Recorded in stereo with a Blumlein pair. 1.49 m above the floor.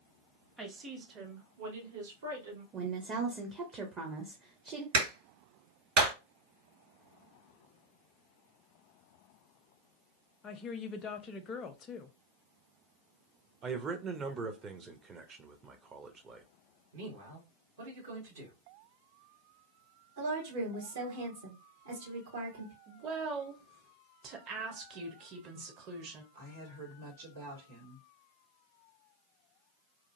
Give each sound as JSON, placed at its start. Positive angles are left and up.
{"t": 0.6, "sound": "a woman speaking", "azimuth_deg": -10, "distance_m": 0.9}
{"t": 2.7, "sound": "a woman speaking", "azimuth_deg": -25, "distance_m": 0.7}
{"t": 4.9, "sound": "a clap", "azimuth_deg": -40, "distance_m": 1.9}
{"t": 10.4, "sound": "a woman speaking", "azimuth_deg": 25, "distance_m": 0.5}
{"t": 13.6, "sound": "a man speaking", "azimuth_deg": -20, "distance_m": 0.6}
{"t": 16.9, "sound": "a man speaking", "azimuth_deg": -60, "distance_m": 1.3}
{"t": 20.2, "sound": "a woman speaking", "azimuth_deg": -55, "distance_m": 1.2}
{"t": 22.9, "sound": "a woman speaking", "azimuth_deg": -35, "distance_m": 0.9}
{"t": 26.4, "sound": "a woman speaking", "azimuth_deg": -65, "distance_m": 1.7}